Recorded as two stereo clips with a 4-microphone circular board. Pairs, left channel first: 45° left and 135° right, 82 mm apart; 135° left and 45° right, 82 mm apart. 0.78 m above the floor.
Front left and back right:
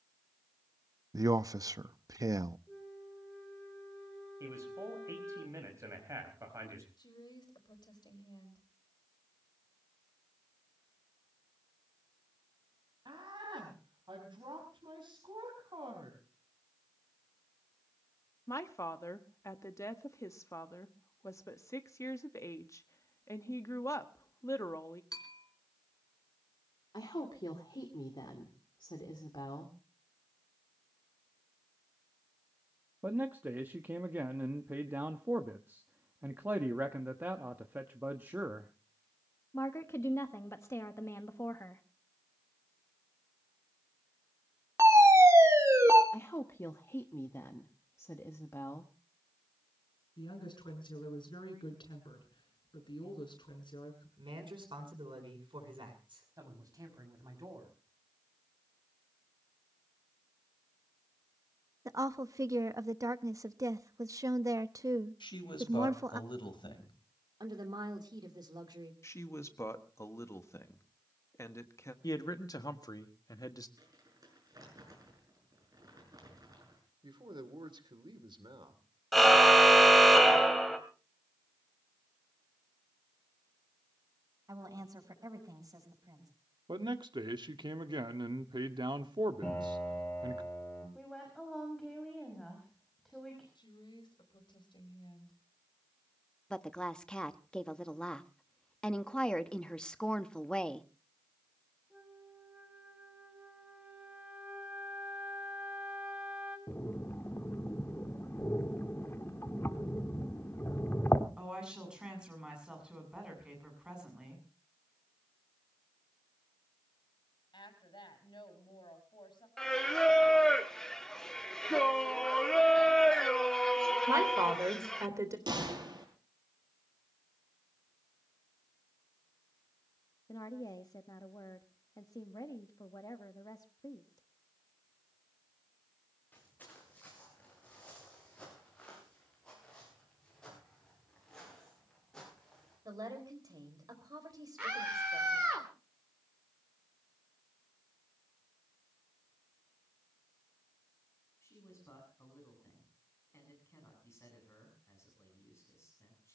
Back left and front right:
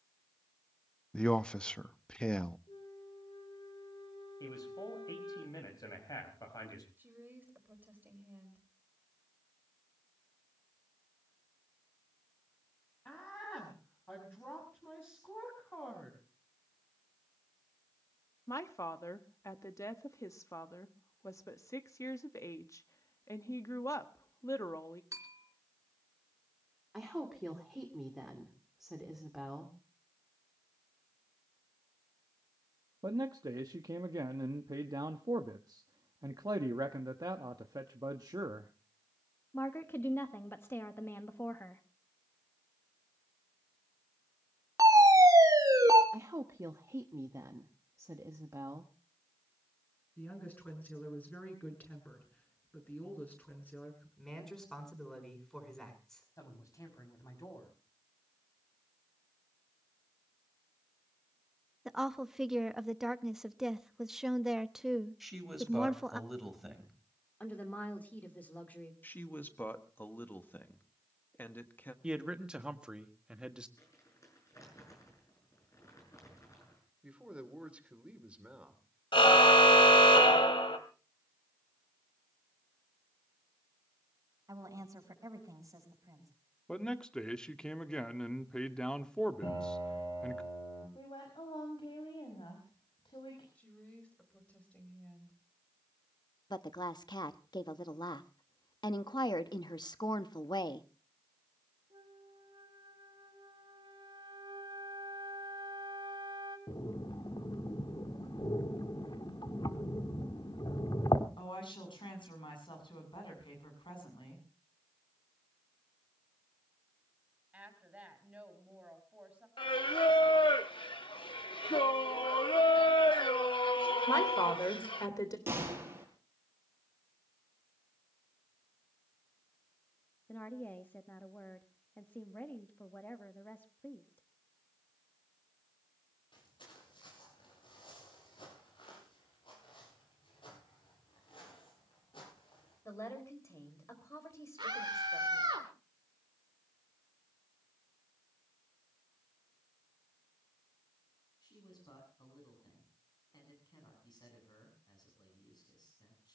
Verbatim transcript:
The officer, pale. He was full eighteen minutes and a half behind his. She raised a protesting hand. Ah! I dropped my scorecard! My father, at the death of his father, was but six years of age, and he grew up, literally. I hope he'll hate me then, said Isabel. But next day she came again and paid down four bits, and Clytie reckoned that that ought to fetch Bud sure. Margaret could do nothing but stare at the man before her. I hope he'll hate me then, said Isabel. The youngest twin sailor was very good-tempered, but the oldest twin sailor took man's responsibility for his acts. Someone was tampering with my door. The awful figure of the darkness of death was shown there, too. She was but mournful a little thing. Under the mild heat of this luxury. She was but a little thing, and it kept... He had written to Humphrey, and had just... Before the words could leave his mouth. I will answer for everything, says the prince. But next day she came again and paid down four bits, and... We went along gaily enough till we... She raised a protesting hand. But the glass cat gave a little laugh, and inquired in her scornful way. Oh, I shall transfer myself to a better paper presently. After that, no moral force. My father, at the de- Thénardier said not a word, and seemed ready for whatever the rest pleased. The letter contained a poverty-stricken expression. She was but a little thing, and it cannot be said of her, as of Lady Eustace, that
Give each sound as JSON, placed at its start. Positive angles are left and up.
{"t": 1.1, "sound": "a man speaking", "azimuth_deg": -150, "distance_m": 0.5}
{"t": 2.7, "sound": "a flute", "azimuth_deg": 130, "distance_m": 9.5}
{"t": 4.4, "sound": "a man speaking", "azimuth_deg": 175, "distance_m": 4.5}
{"t": 7.0, "sound": "a woman speaking", "azimuth_deg": 20, "distance_m": 4.5}
{"t": 13.1, "sound": "a woman speaking", "azimuth_deg": -160, "distance_m": 5.0}
{"t": 18.5, "sound": "a woman speaking", "azimuth_deg": 90, "distance_m": 1.2}
{"t": 25.1, "sound": "a bell", "azimuth_deg": 10, "distance_m": 4.0}
{"t": 26.9, "sound": "a woman speaking", "azimuth_deg": 40, "distance_m": 2.5}
{"t": 33.0, "sound": "a man speaking", "azimuth_deg": -75, "distance_m": 0.9}
{"t": 39.5, "sound": "a woman speaking", "azimuth_deg": 85, "distance_m": 1.1}
{"t": 44.8, "sound": "a fire alarm", "azimuth_deg": -85, "distance_m": 3.0}
{"t": 46.1, "sound": "a woman speaking", "azimuth_deg": -5, "distance_m": 1.1}
{"t": 50.2, "sound": "a woman speaking", "azimuth_deg": 65, "distance_m": 7.5}
{"t": 54.2, "sound": "a man speaking", "azimuth_deg": -140, "distance_m": 7.0}
{"t": 56.4, "sound": "a man speaking", "azimuth_deg": -175, "distance_m": 5.5}
{"t": 61.9, "sound": "a woman speaking", "azimuth_deg": -125, "distance_m": 0.8}
{"t": 65.2, "sound": "a man speaking", "azimuth_deg": 40, "distance_m": 3.5}
{"t": 67.4, "sound": "a woman speaking", "azimuth_deg": -155, "distance_m": 2.5}
{"t": 69.0, "sound": "a man speaking", "azimuth_deg": 80, "distance_m": 1.3}
{"t": 72.0, "sound": "a man speaking", "azimuth_deg": 30, "distance_m": 1.5}
{"t": 73.8, "sound": "crumpling", "azimuth_deg": -175, "distance_m": 6.5}
{"t": 77.0, "sound": "a man speaking", "azimuth_deg": -120, "distance_m": 2.5}
{"t": 79.1, "sound": "a car horn", "azimuth_deg": 135, "distance_m": 2.0}
{"t": 84.5, "sound": "a woman speaking", "azimuth_deg": -90, "distance_m": 5.5}
{"t": 86.7, "sound": "a man speaking", "azimuth_deg": -145, "distance_m": 1.5}
{"t": 89.4, "sound": "a piano", "azimuth_deg": 125, "distance_m": 8.0}
{"t": 91.0, "sound": "a woman speaking", "azimuth_deg": 135, "distance_m": 5.0}
{"t": 93.5, "sound": "a woman speaking", "azimuth_deg": 60, "distance_m": 4.0}
{"t": 96.5, "sound": "a woman speaking", "azimuth_deg": 125, "distance_m": 1.0}
{"t": 101.9, "sound": "a flute", "azimuth_deg": -60, "distance_m": 5.0}
{"t": 106.7, "sound": "breathing", "azimuth_deg": 105, "distance_m": 1.2}
{"t": 111.4, "sound": "a woman speaking", "azimuth_deg": 145, "distance_m": 7.5}
{"t": 117.5, "sound": "a woman speaking", "azimuth_deg": 30, "distance_m": 5.5}
{"t": 119.6, "sound": "singing", "azimuth_deg": 130, "distance_m": 1.0}
{"t": 124.1, "sound": "a woman speaking", "azimuth_deg": 180, "distance_m": 3.0}
{"t": 125.5, "sound": "a gunshot", "azimuth_deg": -105, "distance_m": 5.0}
{"t": 130.3, "sound": "a woman speaking", "azimuth_deg": 70, "distance_m": 1.1}
{"t": 136.3, "sound": "footsteps", "azimuth_deg": 115, "distance_m": 8.5}
{"t": 142.8, "sound": "a woman speaking", "azimuth_deg": -170, "distance_m": 4.5}
{"t": 144.6, "sound": "a scream", "azimuth_deg": -60, "distance_m": 2.5}
{"t": 151.4, "sound": "a man speaking", "azimuth_deg": 100, "distance_m": 8.0}